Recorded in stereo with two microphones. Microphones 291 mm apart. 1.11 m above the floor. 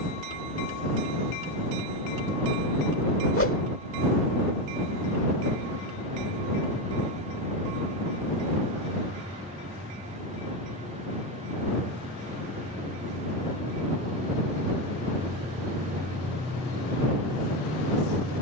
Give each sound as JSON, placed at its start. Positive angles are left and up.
{"t": 3.3, "sound": "a whoosh", "side_deg": 45}